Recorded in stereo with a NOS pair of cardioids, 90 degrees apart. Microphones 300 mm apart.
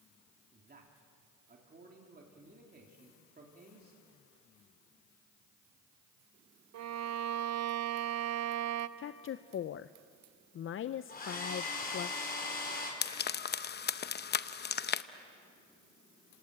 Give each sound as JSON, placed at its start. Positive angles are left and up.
{"t": 0.5, "sound": "a man speaking", "azimuth_deg": -30, "distance_m": 3.5}
{"t": 6.7, "sound": "a violin", "azimuth_deg": -65, "distance_m": 0.7}
{"t": 9.0, "sound": "a woman speaking", "azimuth_deg": 45, "distance_m": 0.5}
{"t": 11.1, "sound": "a hair dryer", "azimuth_deg": 30, "distance_m": 5.0}
{"t": 13.0, "sound": "frying", "azimuth_deg": 35, "distance_m": 0.7}